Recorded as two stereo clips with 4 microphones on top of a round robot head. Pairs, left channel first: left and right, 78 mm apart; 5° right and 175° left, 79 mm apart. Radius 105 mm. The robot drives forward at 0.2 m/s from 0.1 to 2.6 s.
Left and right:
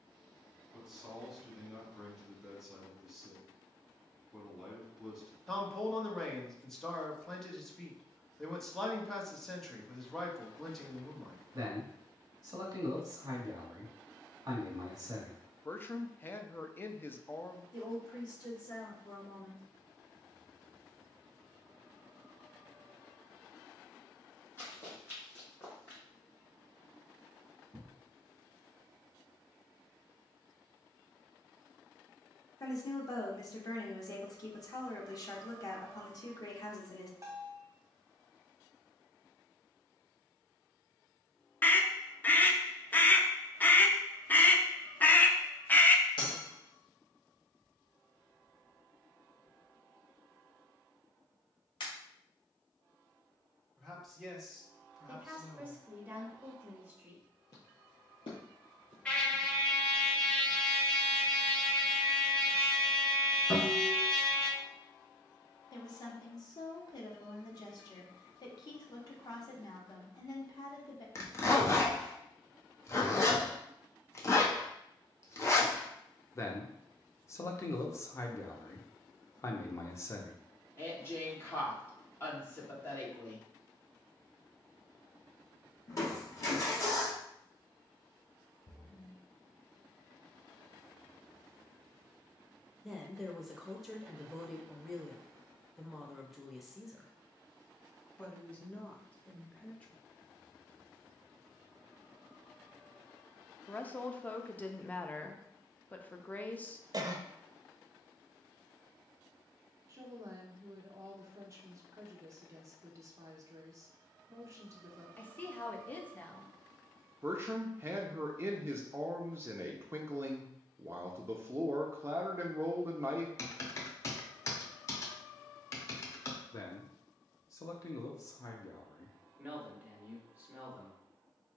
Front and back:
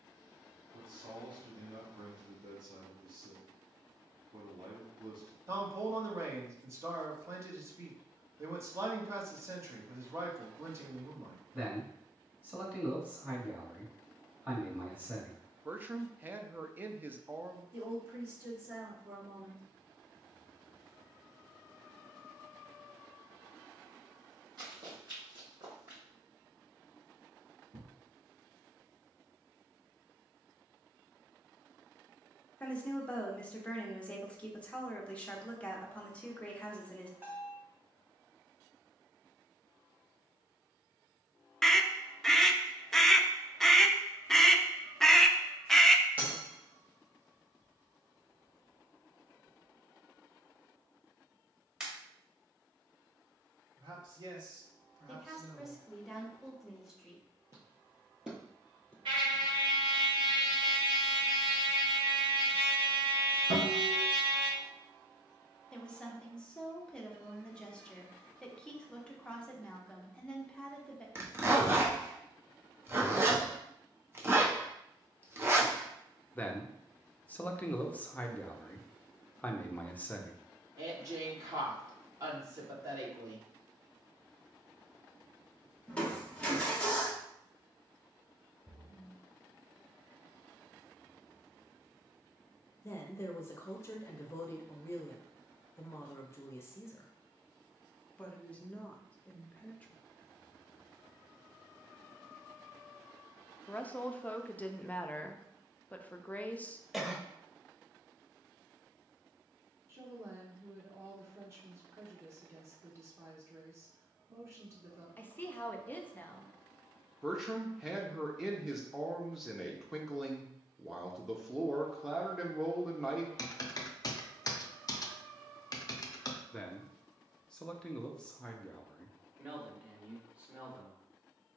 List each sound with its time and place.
0.7 s a man speaking: 175° right, 1.7 m; by 5.4 s straight behind, 2 m
5.5 s a man speaking: 170° left, 1.0 m
11.5 s a man speaking: 120° right, 1.5 m
15.7 s a man speaking: 130° left, 0.5 m
17.7 s a woman speaking: 120° left, 1.9 m
24.6 s running footsteps: 150° left, 1.9 m; by 26.0 s 155° left, 3 m
27.7 s a thud: 150° right, 0.7 m
32.6 s a woman speaking: 70° left, 1.0 m
37.2 s a bell: 130° right, 1.1 m
41.6 s a scream: 75° left, 0.6 m
46.2 s breaking glass: 105° left, 1.4 m
51.8 s a pop: 100° left, 1.7 m
53.8 s a man speaking: straight behind, 1.6 m
55.1 s a woman speaking: 100° right, 1.0 m
57.5 s footsteps: 125° left, 1.2 m; by 59.0 s 75° left, 1.3 m
59.0 s a trumpet: 165° left, 0.5 m
63.5 s a guitar: 165° left, 2 m
65.7 s a woman speaking: 75° left, 1.0 m
71.2 s a zipper: 130° left, 1.0 m
76.3 s a man speaking: 60° left, 0.7 m
80.8 s a woman speaking: 145° left, 1.9 m
85.9 s crushing: 65° left, 1.4 m
88.7 s a splash: 75° left, 1.4 m
92.8 s a woman speaking: 5° right, 0.6 m
98.2 s a woman speaking: 45° left, 0.8 m
103.7 s a woman speaking: 45° left, 0.5 m
106.9 s a cough: 95° right, 0.8 m
109.9 s a woman speaking: 135° right, 1.1 m
115.2 s a woman speaking: 40° left, 0.6 m
117.2 s a man speaking: 100° right, 0.5 m
123.4 s typing on a keyboard: 35° left, 0.6 m
126.5 s a man speaking: 75° left, 0.6 m
129.4 s a man speaking: 130° right, 1.3 m